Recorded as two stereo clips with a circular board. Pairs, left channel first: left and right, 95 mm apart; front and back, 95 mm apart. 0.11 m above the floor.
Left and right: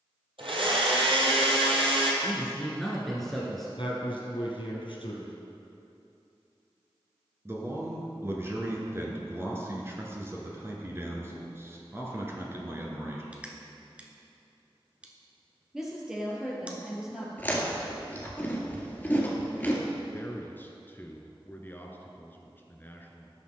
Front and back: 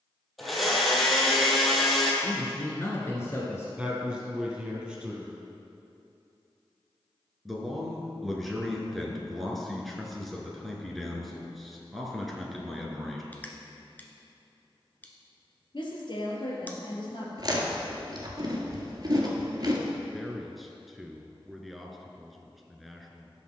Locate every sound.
0.4 s a blender: 90° right, 1.6 m
2.2 s a man speaking: 5° left, 1.7 m
3.8 s a man speaking: 100° left, 3 m
7.5 s a man speaking: 90° right, 1.7 m
13.3 s crushing: 35° right, 1.2 m
15.7 s a woman speaking: 5° right, 2.5 m
17.4 s chewing: 155° left, 1.8 m
20.1 s a man speaking: 90° left, 1.1 m